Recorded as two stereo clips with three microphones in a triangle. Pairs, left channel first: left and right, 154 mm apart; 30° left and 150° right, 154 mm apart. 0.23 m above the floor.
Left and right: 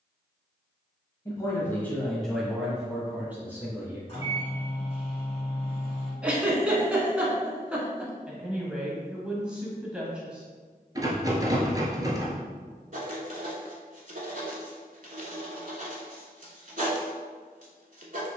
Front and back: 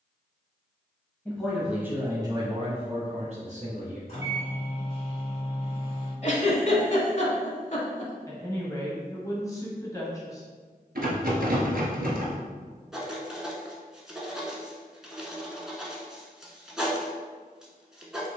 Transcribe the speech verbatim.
In point of leisure, I enjoy more than four quarters of a single year. At any rate, it wouldn't suit the Duchess.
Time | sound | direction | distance
1.2 | a man speaking | 90° left | 0.9 m
4.1 | a microwave | 50° left | 2.0 m
6.2 | a giggle | 10° right | 0.8 m
8.3 | a woman speaking | 10° right | 1.1 m
10.9 | a rattle | 160° right | 0.8 m
12.9 | writing | 65° right | 0.9 m